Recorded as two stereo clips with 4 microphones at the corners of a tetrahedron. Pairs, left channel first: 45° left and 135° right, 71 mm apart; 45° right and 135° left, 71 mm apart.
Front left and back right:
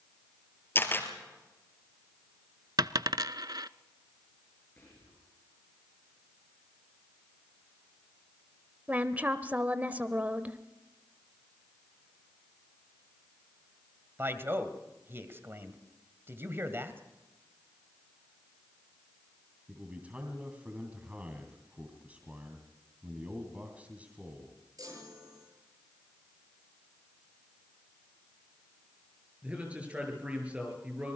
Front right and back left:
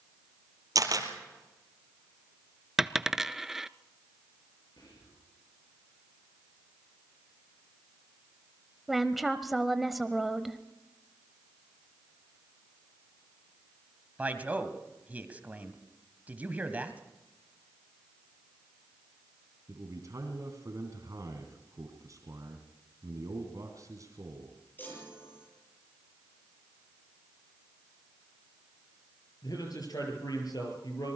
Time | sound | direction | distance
0.8 | a camera shutter | 105° left | 2.5 m
2.8 | a dropped coin | 140° right | 0.5 m
4.8 | whispering | 20° right | 6.5 m
8.9 | a woman speaking | 140° right | 0.9 m
14.2 | a man speaking | 170° right | 2 m
19.7 | a man speaking | 160° left | 3 m
24.8 | a chime | 110° right | 8 m
29.4 | a man speaking | 65° right | 6.5 m